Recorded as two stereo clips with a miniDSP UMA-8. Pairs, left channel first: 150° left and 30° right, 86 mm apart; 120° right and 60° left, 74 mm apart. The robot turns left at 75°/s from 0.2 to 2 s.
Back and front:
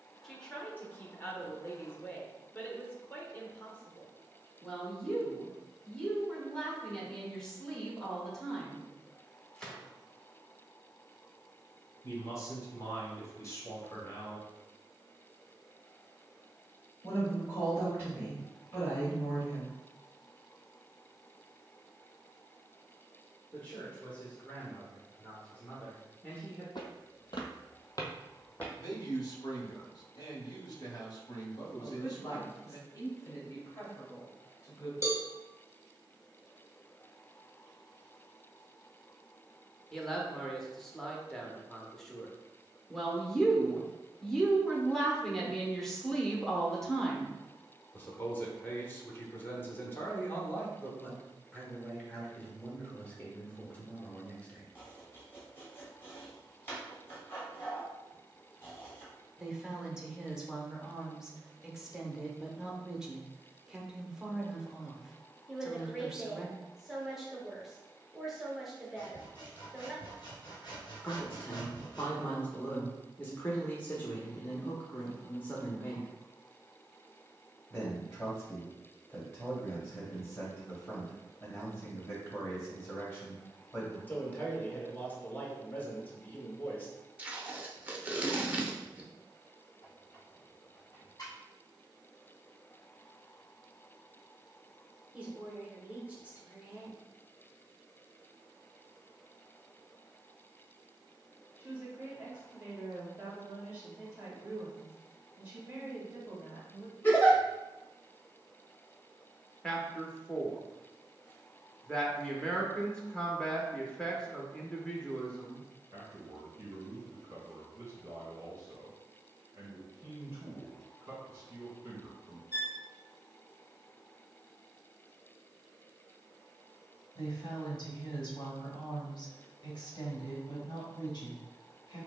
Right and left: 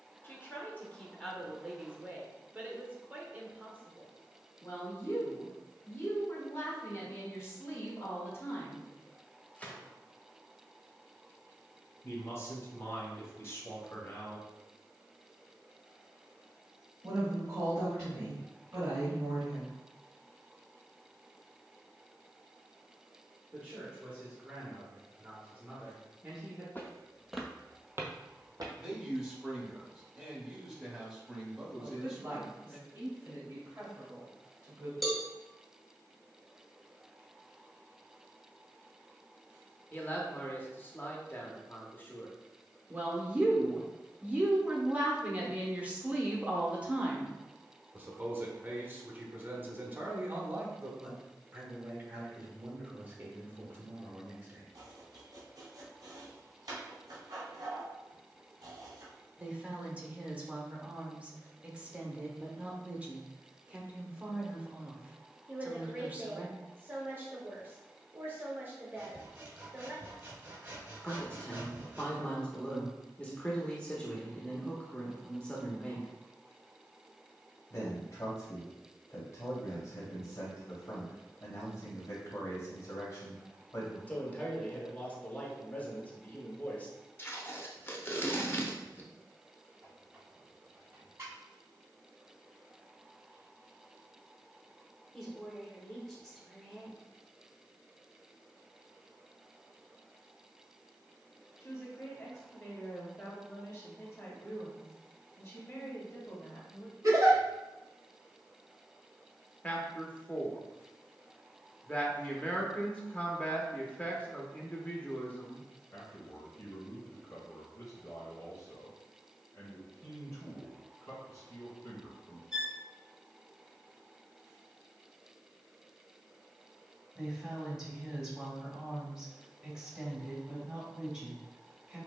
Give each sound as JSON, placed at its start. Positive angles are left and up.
{"t": 0.2, "sound": "a woman speaking", "azimuth_deg": -120, "distance_m": 0.9}
{"t": 4.6, "sound": "a woman speaking", "azimuth_deg": -130, "distance_m": 1.1}
{"t": 9.6, "sound": "a gunshot", "azimuth_deg": -145, "distance_m": 0.8}
{"t": 12.0, "sound": "a man speaking", "azimuth_deg": -165, "distance_m": 1.4}
{"t": 17.0, "sound": "a woman speaking", "azimuth_deg": 105, "distance_m": 2.0}
{"t": 23.5, "sound": "a man speaking", "azimuth_deg": 115, "distance_m": 0.9}
{"t": 26.8, "sound": "footsteps", "azimuth_deg": 175, "distance_m": 0.9}
{"t": 28.8, "sound": "a man speaking", "azimuth_deg": 140, "distance_m": 1.2}
{"t": 31.8, "sound": "a man speaking", "azimuth_deg": 115, "distance_m": 1.6}
{"t": 35.0, "sound": "a cowbell", "azimuth_deg": -35, "distance_m": 0.8}
{"t": 39.9, "sound": "a man speaking", "azimuth_deg": -130, "distance_m": 0.8}
{"t": 42.9, "sound": "a woman speaking", "azimuth_deg": 75, "distance_m": 0.7}
{"t": 47.9, "sound": "a man speaking", "azimuth_deg": 105, "distance_m": 1.0}
{"t": 51.0, "sound": "a man speaking", "azimuth_deg": 95, "distance_m": 1.3}
{"t": 54.8, "sound": "chopping", "azimuth_deg": 90, "distance_m": 1.7}
{"t": 59.4, "sound": "a woman speaking", "azimuth_deg": 40, "distance_m": 0.7}
{"t": 65.5, "sound": "a woman speaking", "azimuth_deg": 55, "distance_m": 0.9}
{"t": 69.0, "sound": "sawing", "azimuth_deg": 120, "distance_m": 2.0}
{"t": 71.0, "sound": "a man speaking", "azimuth_deg": -175, "distance_m": 0.8}
{"t": 77.7, "sound": "a man speaking", "azimuth_deg": -140, "distance_m": 1.6}
{"t": 84.1, "sound": "a man speaking", "azimuth_deg": -165, "distance_m": 0.9}
{"t": 87.2, "sound": "tape being pulled", "azimuth_deg": -90, "distance_m": 0.6}
{"t": 89.8, "sound": "a squeak", "azimuth_deg": 115, "distance_m": 1.6}
{"t": 95.1, "sound": "a woman speaking", "azimuth_deg": -50, "distance_m": 0.9}
{"t": 101.6, "sound": "a woman speaking", "azimuth_deg": -85, "distance_m": 1.6}
{"t": 107.0, "sound": "a giggle", "azimuth_deg": 90, "distance_m": 1.4}
{"t": 109.6, "sound": "a man speaking", "azimuth_deg": -145, "distance_m": 0.7}
{"t": 115.9, "sound": "a man speaking", "azimuth_deg": -75, "distance_m": 1.5}
{"t": 122.5, "sound": "a violin", "azimuth_deg": -15, "distance_m": 1.2}
{"t": 127.2, "sound": "a woman speaking", "azimuth_deg": 140, "distance_m": 1.7}